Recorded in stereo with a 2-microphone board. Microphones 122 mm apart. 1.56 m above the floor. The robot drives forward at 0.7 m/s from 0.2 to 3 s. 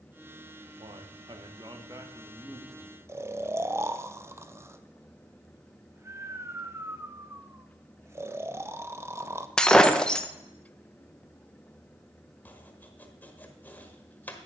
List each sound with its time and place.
0.8 s a man speaking: 50° right (ahead or behind), 1.0 m; by 3.0 s 20° right (ahead or behind), 2 m
3.1 s snoring: 20° right (ahead or behind), 0.5 m
9.6 s breaking glass: 5° left (ahead or behind), 0.7 m
12.4 s chopping: 15° left (ahead or behind), 1.3 m